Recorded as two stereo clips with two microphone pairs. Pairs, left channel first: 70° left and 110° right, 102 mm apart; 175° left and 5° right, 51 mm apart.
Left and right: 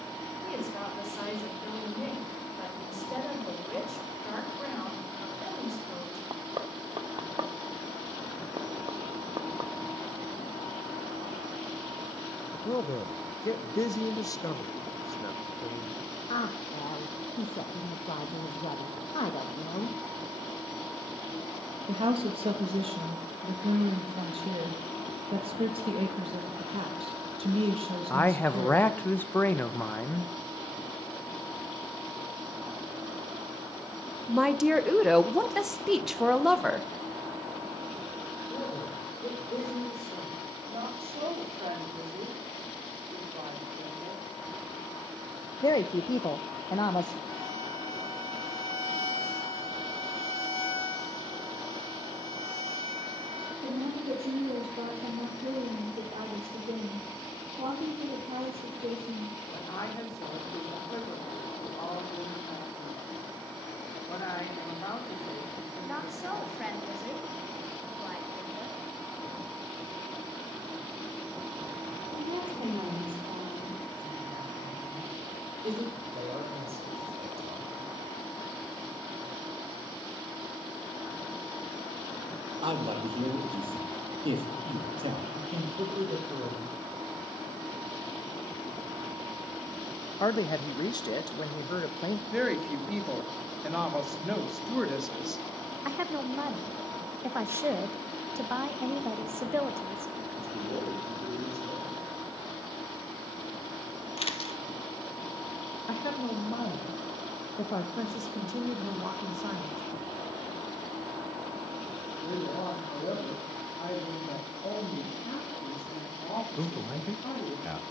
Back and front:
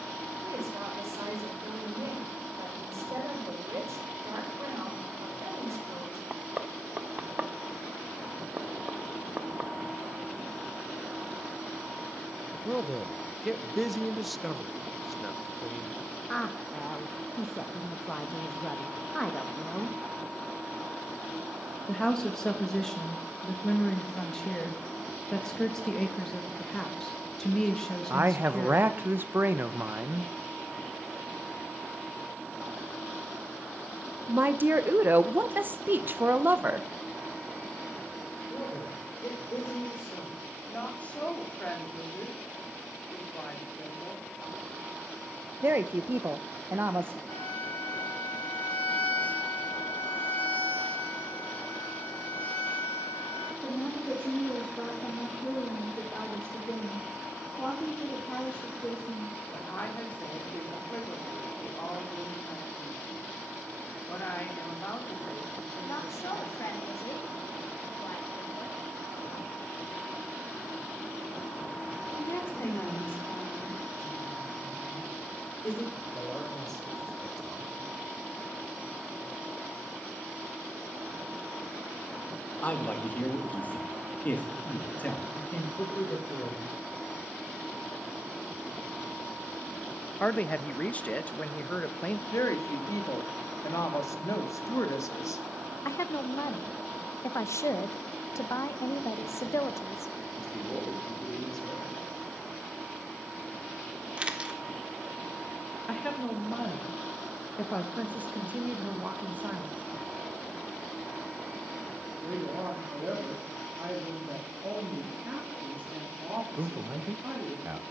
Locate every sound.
0.4 s a woman speaking: 15° right, 4.5 m
6.3 s knocking: 70° right, 0.8 m
12.7 s a man speaking: 80° left, 0.6 m
16.3 s a woman speaking: 95° left, 0.9 m
21.9 s a woman speaking: 110° right, 1.5 m
28.1 s a man speaking: 10° left, 0.8 m
34.3 s a woman speaking: 25° right, 0.6 m
38.5 s a man speaking: 125° left, 2.5 m
40.7 s a woman speaking: 125° right, 2.5 m
45.6 s a woman speaking: 30° left, 0.5 m
47.3 s a violin: 115° left, 7 m
53.6 s a woman speaking: 115° right, 3 m
59.5 s a man speaking: 120° left, 2.5 m
65.8 s a woman speaking: 160° left, 2.5 m
72.1 s a woman speaking: 145° right, 3 m
76.0 s a man speaking: 105° right, 4.5 m
82.6 s a man speaking: 130° right, 2 m
85.4 s a man speaking: 135° right, 4 m
90.2 s a man speaking: 110° left, 0.7 m
92.3 s a woman speaking: 165° left, 1.3 m
95.8 s a woman speaking: 175° right, 0.5 m
100.3 s a man speaking: 110° right, 2.5 m
104.2 s a camera shutter: 60° left, 1.3 m
105.9 s a woman speaking: 100° left, 1.1 m
108.0 s a woman speaking: 65° right, 1.5 m
112.2 s a woman speaking: 40° left, 2.5 m
116.6 s a man speaking: 20° right, 0.9 m